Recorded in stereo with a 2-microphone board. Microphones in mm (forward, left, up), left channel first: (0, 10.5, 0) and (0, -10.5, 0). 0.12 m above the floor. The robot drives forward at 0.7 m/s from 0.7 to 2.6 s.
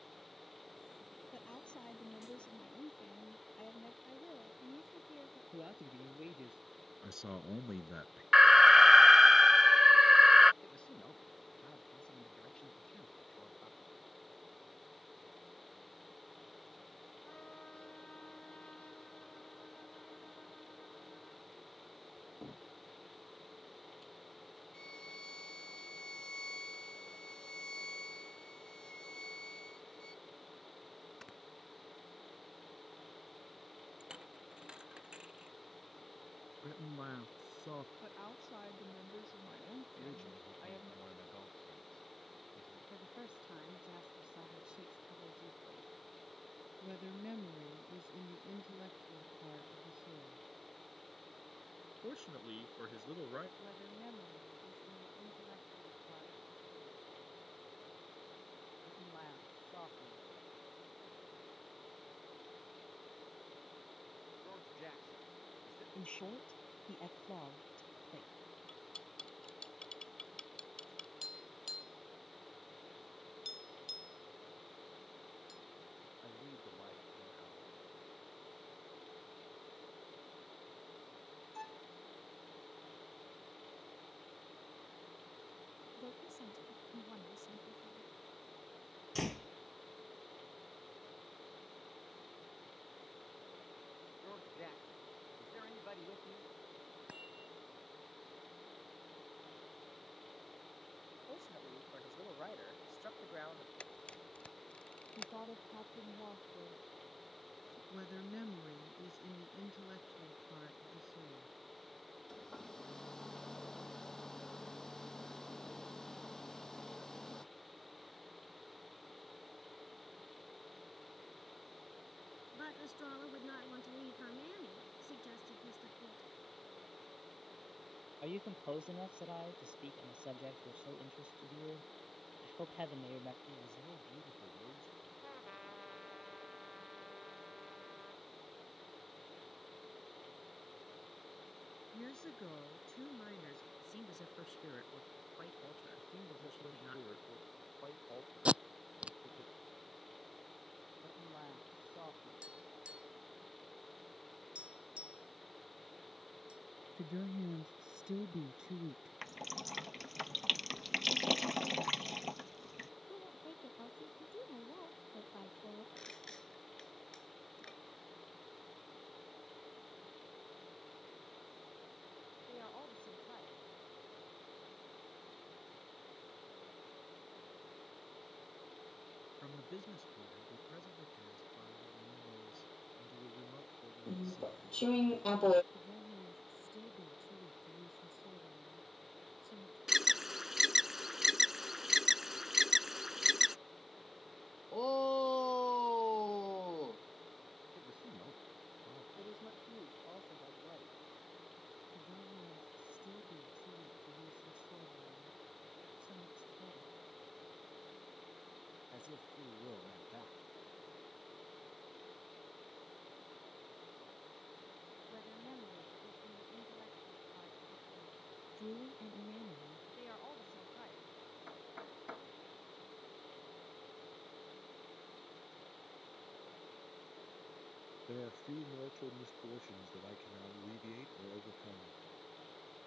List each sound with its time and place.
1.3 s a woman speaking: 65° left (ahead or behind); by 4.0 s 60° left (ahead or behind)
4.0 s a woman speaking: 5° right (ahead or behind)
5.5 s a man speaking: 50° right (ahead or behind)
7.0 s a man speaking: 25° right (ahead or behind)
8.3 s an alarm: 20° right (ahead or behind)
10.6 s a man speaking: 50° left (ahead or behind)
17.2 s a trumpet: 70° left (ahead or behind)
22.2 s a cupboard door: 10° left (ahead or behind)
24.7 s a violin: 40° left (ahead or behind)
31.2 s snoring: 15° left (ahead or behind)
34.0 s a dropped coin: 45° right (ahead or behind)
36.6 s a man speaking: 20° right (ahead or behind)
38.0 s a woman speaking: 5° right (ahead or behind)
40.0 s a man speaking: 35° left (ahead or behind)
42.9 s a woman speaking: 50° right (ahead or behind)
46.8 s a woman speaking: 45° right (ahead or behind)
52.0 s a man speaking: 25° right (ahead or behind)
53.6 s a woman speaking: 15° right (ahead or behind)
58.8 s a man speaking: 80° left
64.4 s a man speaking: 10° left (ahead or behind)
66.0 s a woman speaking: 65° left (ahead or behind)
68.7 s cutlery clinking: 45° left (ahead or behind)
71.2 s tapping: 20° right (ahead or behind)
76.2 s a man speaking: 85° left
81.5 s a violin: 20° left (ahead or behind)
86.0 s a woman speaking: 5° right (ahead or behind)
89.2 s a door slam: 5° left (ahead or behind)
94.2 s a man speaking: 40° left (ahead or behind)
97.1 s a bicycle bell: 75° right (ahead or behind)
101.3 s a man speaking: centre (ahead or behind)
103.8 s a camera shutter: 70° left (ahead or behind)
105.2 s a woman speaking: 20° left (ahead or behind)
107.9 s a woman speaking: 10° right (ahead or behind)
112.3 s a hair dryer: 30° left (ahead or behind)
122.5 s a woman speaking: 10° right (ahead or behind)
128.2 s a man speaking: 65° right (ahead or behind)
133.4 s a man speaking: 40° left (ahead or behind)
135.2 s a trumpet: 20° right (ahead or behind)
141.9 s a woman speaking: 30° left (ahead or behind)
143.8 s a man speaking: 10° left (ahead or behind)
146.0 s a man speaking: 55° left (ahead or behind)
148.4 s tape being pulled: 80° right
151.0 s a man speaking: 70° right (ahead or behind)
152.4 s tapping: 65° right (ahead or behind)
157.0 s a woman speaking: 40° right (ahead or behind)
159.2 s dripping: centre (ahead or behind)
163.1 s a woman speaking: 65° left (ahead or behind)
165.9 s crushing: 30° left (ahead or behind)
172.5 s a woman speaking: 75° left (ahead or behind)
179.4 s a man speaking: 10° left (ahead or behind)
184.1 s chewing: 45° left (ahead or behind)
185.7 s a woman speaking: 5° right (ahead or behind)
189.9 s an alarm: 20° right (ahead or behind)
194.7 s a shout: 50° left (ahead or behind)
197.8 s a man speaking: 55° right (ahead or behind)
199.2 s a woman speaking: 15° right (ahead or behind)
201.9 s a woman speaking: 60° right (ahead or behind)
208.9 s a man speaking: 60° right (ahead or behind)
215.1 s a woman speaking: 80° right
218.6 s a woman speaking: 15° right (ahead or behind)
220.0 s a woman speaking: 35° left (ahead or behind)
221.5 s knocking: 55° right (ahead or behind)
228.1 s a man speaking: 30° right (ahead or behind)